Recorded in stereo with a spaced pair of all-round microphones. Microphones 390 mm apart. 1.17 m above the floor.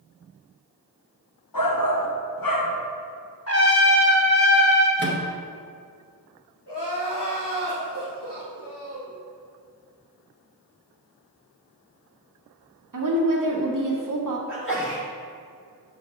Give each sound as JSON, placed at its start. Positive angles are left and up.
{"t": 1.5, "sound": "a shout", "side_deg": 60, "distance_m": 0.9}
{"t": 3.5, "sound": "a trumpet", "side_deg": 40, "distance_m": 0.9}
{"t": 5.0, "sound": "a microwave", "side_deg": -25, "distance_m": 0.8}
{"t": 6.7, "sound": "crying", "side_deg": 90, "distance_m": 1.3}
{"t": 12.9, "sound": "a woman speaking", "side_deg": -50, "distance_m": 0.9}
{"t": 14.5, "sound": "a sneeze", "side_deg": 30, "distance_m": 1.9}